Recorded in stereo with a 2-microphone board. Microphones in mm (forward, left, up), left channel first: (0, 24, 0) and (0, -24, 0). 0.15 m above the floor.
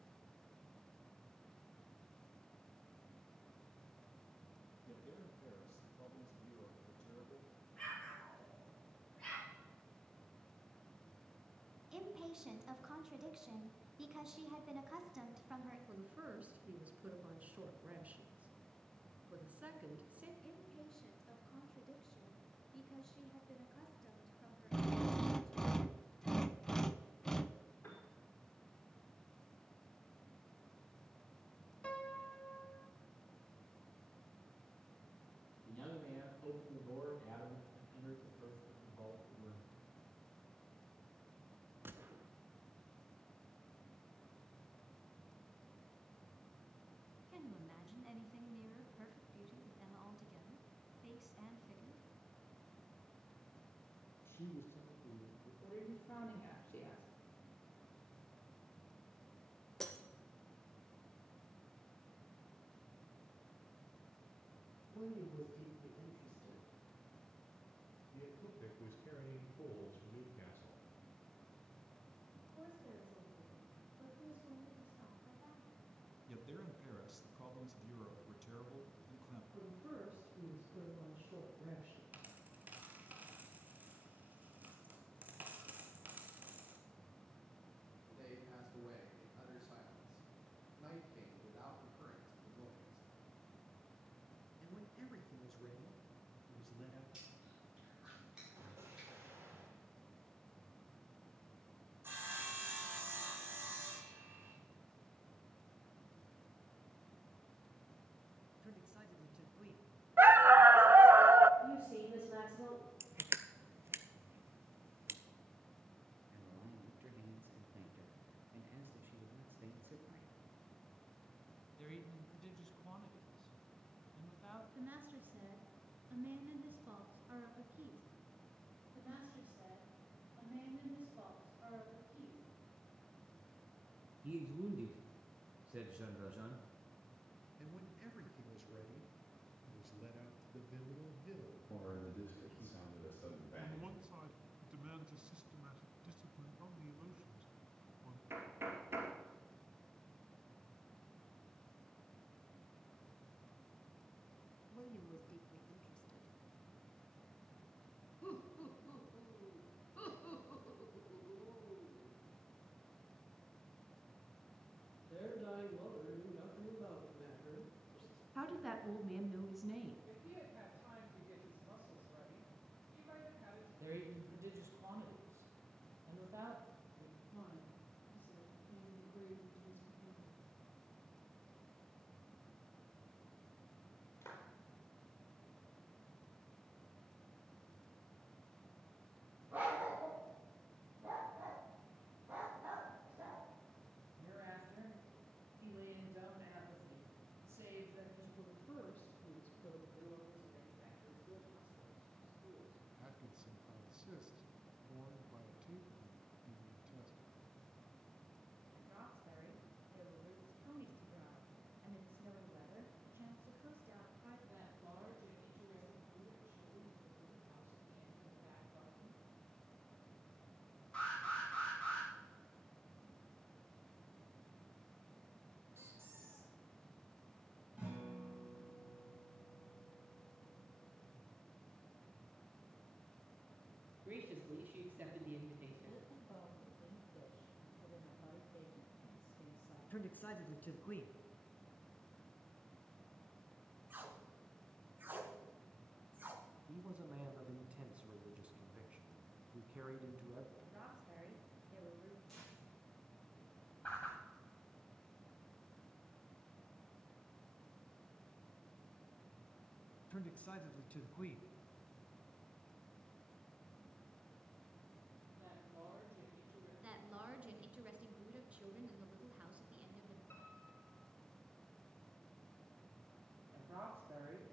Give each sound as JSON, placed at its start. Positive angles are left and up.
{"t": 4.8, "sound": "a man speaking", "side_deg": 20, "distance_m": 3.0}
{"t": 7.8, "sound": "an explosion", "side_deg": 10, "distance_m": 8.0}
{"t": 11.9, "sound": "a woman speaking", "side_deg": -10, "distance_m": 1.7}
{"t": 15.9, "sound": "a woman speaking", "side_deg": -30, "distance_m": 1.8}
{"t": 20.4, "sound": "a woman speaking", "side_deg": 10, "distance_m": 2.5}
{"t": 24.7, "sound": "a drill", "side_deg": 10, "distance_m": 0.5}
{"t": 27.8, "sound": "a piano", "side_deg": 50, "distance_m": 4.5}
{"t": 31.8, "sound": "a piano", "side_deg": 25, "distance_m": 1.1}
{"t": 35.6, "sound": "a man speaking", "side_deg": 25, "distance_m": 8.5}
{"t": 41.9, "sound": "a gunshot", "side_deg": -50, "distance_m": 0.9}
{"t": 47.3, "sound": "a woman speaking", "side_deg": -5, "distance_m": 1.2}
{"t": 54.2, "sound": "a man speaking", "side_deg": 55, "distance_m": 2.5}
{"t": 55.6, "sound": "a woman speaking", "side_deg": 35, "distance_m": 4.0}
{"t": 59.8, "sound": "breaking glass", "side_deg": 10, "distance_m": 1.7}
{"t": 64.9, "sound": "a woman speaking", "side_deg": 25, "distance_m": 8.0}
{"t": 68.1, "sound": "a man speaking", "side_deg": 55, "distance_m": 2.5}
{"t": 72.3, "sound": "a woman speaking", "side_deg": -30, "distance_m": 7.5}
{"t": 76.3, "sound": "a man speaking", "side_deg": -5, "distance_m": 1.4}
{"t": 79.5, "sound": "a woman speaking", "side_deg": -35, "distance_m": 8.0}
{"t": 82.1, "sound": "a dropped coin", "side_deg": -35, "distance_m": 1.7}
{"t": 88.1, "sound": "a man speaking", "side_deg": -15, "distance_m": 6.0}
{"t": 94.6, "sound": "a man speaking", "side_deg": 5, "distance_m": 2.0}
{"t": 97.1, "sound": "chewing", "side_deg": -15, "distance_m": 8.5}
{"t": 98.5, "sound": "an explosion", "side_deg": -60, "distance_m": 4.5}
{"t": 102.0, "sound": "sawing", "side_deg": -50, "distance_m": 6.0}
{"t": 108.6, "sound": "a man speaking", "side_deg": -20, "distance_m": 1.5}
{"t": 110.2, "sound": "a dog barking", "side_deg": -50, "distance_m": 0.5}
{"t": 111.6, "sound": "a woman speaking", "side_deg": -30, "distance_m": 7.5}
{"t": 113.0, "sound": "crushing", "side_deg": -55, "distance_m": 0.6}
{"t": 116.3, "sound": "a man speaking", "side_deg": -45, "distance_m": 2.5}
{"t": 121.8, "sound": "a man speaking", "side_deg": 10, "distance_m": 1.4}
{"t": 124.8, "sound": "a woman speaking", "side_deg": -40, "distance_m": 2.0}
{"t": 128.9, "sound": "a woman speaking", "side_deg": -30, "distance_m": 9.0}
{"t": 134.2, "sound": "a man speaking", "side_deg": -25, "distance_m": 1.4}
{"t": 137.6, "sound": "a man speaking", "side_deg": 0, "distance_m": 2.5}
{"t": 141.7, "sound": "a man speaking", "side_deg": 30, "distance_m": 5.5}
{"t": 143.6, "sound": "a man speaking", "side_deg": -20, "distance_m": 1.1}
{"t": 148.3, "sound": "knocking", "side_deg": -55, "distance_m": 3.0}
{"t": 154.7, "sound": "a woman speaking", "side_deg": 20, "distance_m": 1.1}
{"t": 158.2, "sound": "laughter", "side_deg": 30, "distance_m": 1.7}
{"t": 165.1, "sound": "a woman speaking", "side_deg": 10, "distance_m": 5.5}
{"t": 168.3, "sound": "a woman speaking", "side_deg": 0, "distance_m": 1.3}
{"t": 170.1, "sound": "a woman speaking", "side_deg": -40, "distance_m": 7.5}
{"t": 173.8, "sound": "a man speaking", "side_deg": -70, "distance_m": 3.5}
{"t": 177.3, "sound": "a woman speaking", "side_deg": 35, "distance_m": 5.5}
{"t": 184.2, "sound": "a clap", "side_deg": 60, "distance_m": 4.0}
{"t": 189.5, "sound": "a dog barking", "side_deg": -35, "distance_m": 7.0}
{"t": 194.2, "sound": "a woman speaking", "side_deg": -65, "distance_m": 5.0}
{"t": 198.4, "sound": "a woman speaking", "side_deg": 40, "distance_m": 3.5}
{"t": 199.9, "sound": "a man speaking", "side_deg": -30, "distance_m": 9.0}
{"t": 202.9, "sound": "a man speaking", "side_deg": -15, "distance_m": 1.2}
{"t": 208.8, "sound": "a woman speaking", "side_deg": -50, "distance_m": 3.0}
{"t": 214.5, "sound": "a woman speaking", "side_deg": -40, "distance_m": 6.0}
{"t": 220.9, "sound": "an alarm", "side_deg": 20, "distance_m": 7.5}
{"t": 225.8, "sound": "a squeak", "side_deg": -55, "distance_m": 3.0}
{"t": 227.8, "sound": "a guitar", "side_deg": -25, "distance_m": 9.0}
{"t": 234.1, "sound": "a man speaking", "side_deg": -35, "distance_m": 4.0}
{"t": 235.8, "sound": "a woman speaking", "side_deg": 35, "distance_m": 3.0}
{"t": 239.9, "sound": "a man speaking", "side_deg": 35, "distance_m": 1.4}
{"t": 243.9, "sound": "tape being pulled", "side_deg": -40, "distance_m": 1.9}
{"t": 246.7, "sound": "a man speaking", "side_deg": -25, "distance_m": 1.7}
{"t": 250.6, "sound": "a woman speaking", "side_deg": -20, "distance_m": 3.0}
{"t": 252.3, "sound": "tearing paper", "side_deg": 5, "distance_m": 8.0}
{"t": 253.8, "sound": "a whoosh", "side_deg": 20, "distance_m": 9.0}
{"t": 260.1, "sound": "a man speaking", "side_deg": 25, "distance_m": 1.1}
{"t": 265.4, "sound": "a woman speaking", "side_deg": -50, "distance_m": 5.5}
{"t": 266.8, "sound": "a woman speaking", "side_deg": -25, "distance_m": 1.9}
{"t": 270.3, "sound": "a piano", "side_deg": 50, "distance_m": 5.0}
{"t": 273.5, "sound": "a woman speaking", "side_deg": -50, "distance_m": 4.5}